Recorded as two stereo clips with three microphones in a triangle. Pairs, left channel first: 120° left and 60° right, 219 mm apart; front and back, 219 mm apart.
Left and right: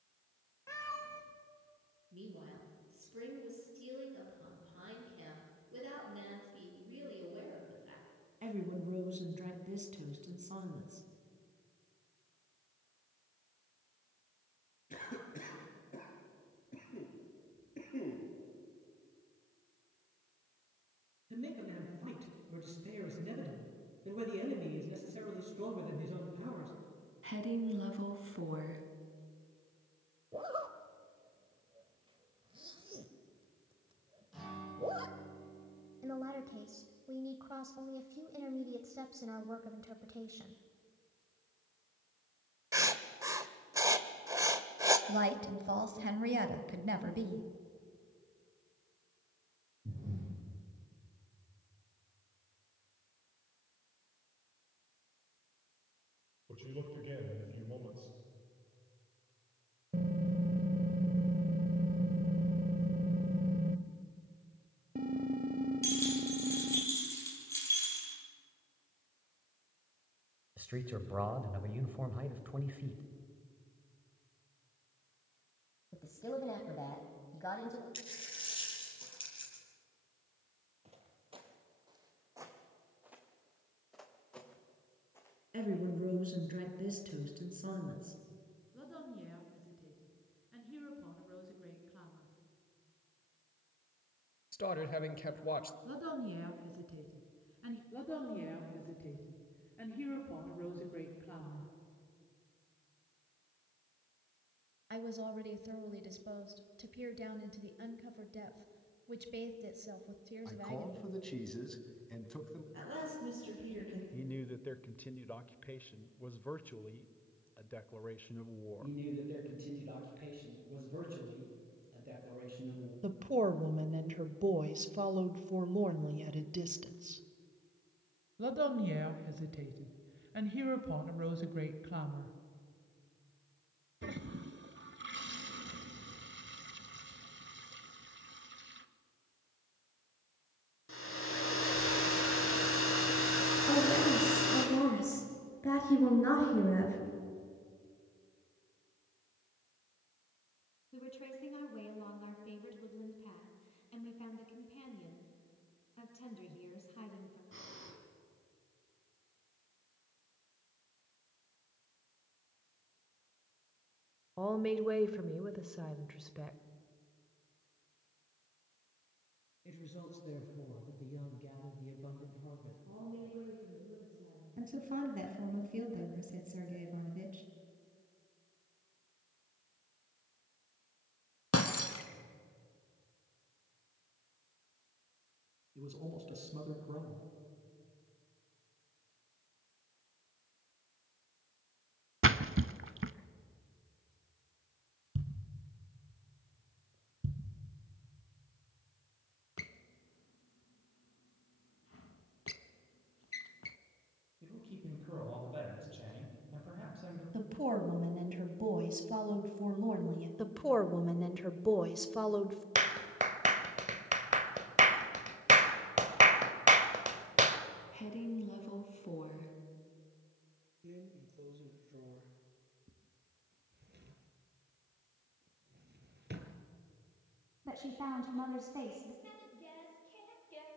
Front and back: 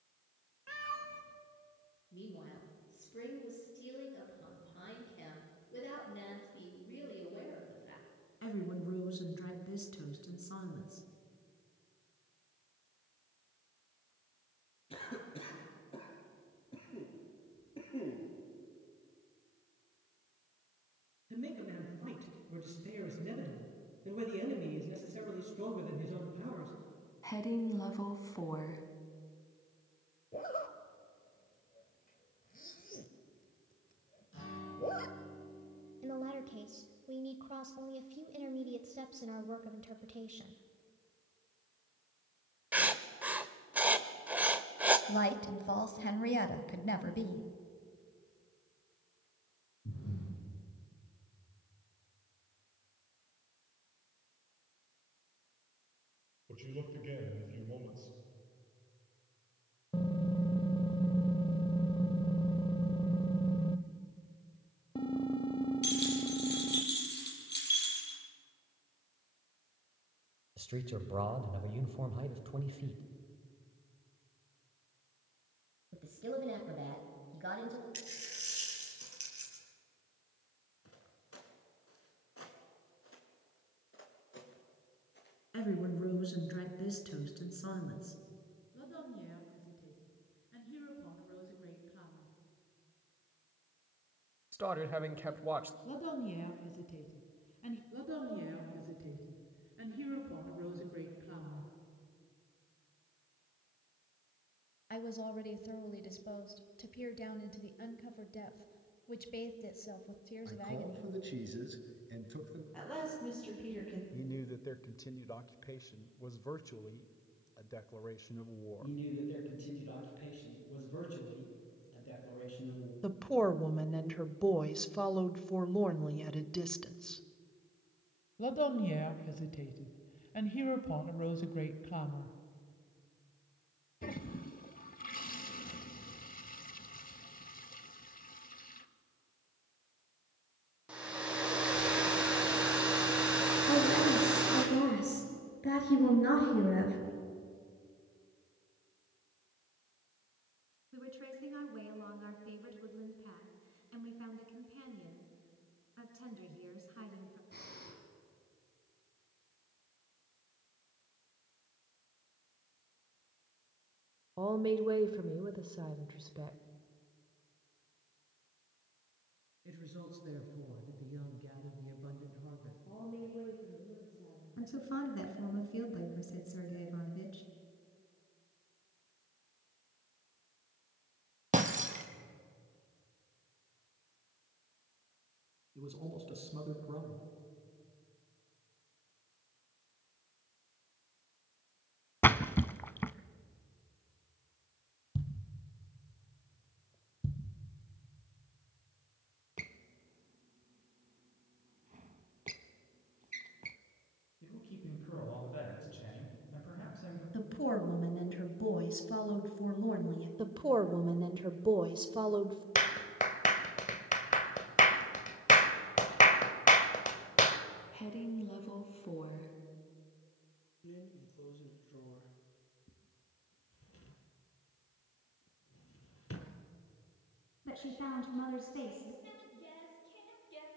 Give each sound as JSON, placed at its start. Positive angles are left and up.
{"t": 0.7, "sound": "a cat meowing", "azimuth_deg": -165, "distance_m": 4.0}
{"t": 2.1, "sound": "a woman speaking", "azimuth_deg": -40, "distance_m": 8.5}
{"t": 8.4, "sound": "a woman speaking", "azimuth_deg": -5, "distance_m": 3.0}
{"t": 14.9, "sound": "a cough", "azimuth_deg": 65, "distance_m": 6.0}
{"t": 21.3, "sound": "a man speaking", "azimuth_deg": -120, "distance_m": 6.5}
{"t": 27.2, "sound": "a woman speaking", "azimuth_deg": -75, "distance_m": 2.5}
{"t": 30.3, "sound": "a zipper", "azimuth_deg": -10, "distance_m": 1.4}
{"t": 34.3, "sound": "a guitar", "azimuth_deg": 30, "distance_m": 9.5}
{"t": 36.0, "sound": "a woman speaking", "azimuth_deg": -130, "distance_m": 1.3}
{"t": 42.7, "sound": "writing", "azimuth_deg": -110, "distance_m": 1.2}
{"t": 45.1, "sound": "a woman speaking", "azimuth_deg": -30, "distance_m": 1.7}
{"t": 49.9, "sound": "breathing", "azimuth_deg": -5, "distance_m": 5.5}
{"t": 56.5, "sound": "a man speaking", "azimuth_deg": -125, "distance_m": 7.5}
{"t": 59.9, "sound": "typing on a keyboard", "azimuth_deg": -55, "distance_m": 1.0}
{"t": 65.8, "sound": "keys jangling", "azimuth_deg": 40, "distance_m": 6.5}
{"t": 70.6, "sound": "a man speaking", "azimuth_deg": -135, "distance_m": 1.8}
{"t": 75.9, "sound": "a woman speaking", "azimuth_deg": -165, "distance_m": 2.0}
{"t": 77.9, "sound": "a dropped coin", "azimuth_deg": -170, "distance_m": 4.0}
{"t": 80.8, "sound": "footsteps", "azimuth_deg": 5, "distance_m": 4.0}
{"t": 85.5, "sound": "a woman speaking", "azimuth_deg": -5, "distance_m": 3.5}
{"t": 88.7, "sound": "a woman speaking", "azimuth_deg": 30, "distance_m": 5.0}
{"t": 94.5, "sound": "a man speaking", "azimuth_deg": 105, "distance_m": 1.0}
{"t": 95.8, "sound": "a woman speaking", "azimuth_deg": -60, "distance_m": 3.0}
{"t": 97.9, "sound": "a woman speaking", "azimuth_deg": -160, "distance_m": 6.0}
{"t": 104.9, "sound": "a woman speaking", "azimuth_deg": -35, "distance_m": 1.6}
{"t": 110.5, "sound": "a man speaking", "azimuth_deg": -155, "distance_m": 2.5}
{"t": 112.7, "sound": "a woman speaking", "azimuth_deg": -85, "distance_m": 9.5}
{"t": 114.1, "sound": "a man speaking", "azimuth_deg": 50, "distance_m": 0.9}
{"t": 118.8, "sound": "a man speaking", "azimuth_deg": -10, "distance_m": 8.0}
{"t": 123.0, "sound": "a woman speaking", "azimuth_deg": -85, "distance_m": 1.0}
{"t": 128.4, "sound": "a woman speaking", "azimuth_deg": -45, "distance_m": 1.5}
{"t": 134.0, "sound": "a toilet flushing", "azimuth_deg": -45, "distance_m": 1.0}
{"t": 140.9, "sound": "a hair dryer", "azimuth_deg": 95, "distance_m": 4.0}
{"t": 143.7, "sound": "a woman speaking", "azimuth_deg": 40, "distance_m": 6.0}
{"t": 150.9, "sound": "a woman speaking", "azimuth_deg": 180, "distance_m": 4.0}
{"t": 157.5, "sound": "breathing", "azimuth_deg": -45, "distance_m": 3.0}
{"t": 164.4, "sound": "a woman speaking", "azimuth_deg": -145, "distance_m": 1.1}
{"t": 169.7, "sound": "a woman speaking", "azimuth_deg": 180, "distance_m": 5.5}
{"t": 172.9, "sound": "a woman speaking", "azimuth_deg": -60, "distance_m": 7.0}
{"t": 174.6, "sound": "a woman speaking", "azimuth_deg": -5, "distance_m": 3.5}
{"t": 181.5, "sound": "breaking glass", "azimuth_deg": 125, "distance_m": 1.7}
{"t": 185.8, "sound": "a man speaking", "azimuth_deg": -120, "distance_m": 3.5}
{"t": 192.2, "sound": "a splash", "azimuth_deg": -80, "distance_m": 0.6}
{"t": 195.2, "sound": "a thud", "azimuth_deg": -75, "distance_m": 2.0}
{"t": 199.6, "sound": "a squeak", "azimuth_deg": 125, "distance_m": 0.8}
{"t": 204.4, "sound": "a man speaking", "azimuth_deg": 5, "distance_m": 9.0}
{"t": 207.3, "sound": "a woman speaking", "azimuth_deg": -10, "distance_m": 2.5}
{"t": 210.4, "sound": "a woman speaking", "azimuth_deg": -155, "distance_m": 1.1}
{"t": 212.8, "sound": "a clap", "azimuth_deg": -30, "distance_m": 1.3}
{"t": 217.9, "sound": "a woman speaking", "azimuth_deg": 60, "distance_m": 3.5}
{"t": 220.8, "sound": "a drawer", "azimuth_deg": -15, "distance_m": 2.0}
{"t": 227.7, "sound": "a woman speaking", "azimuth_deg": 15, "distance_m": 2.5}
{"t": 229.2, "sound": "a woman speaking", "azimuth_deg": 40, "distance_m": 9.5}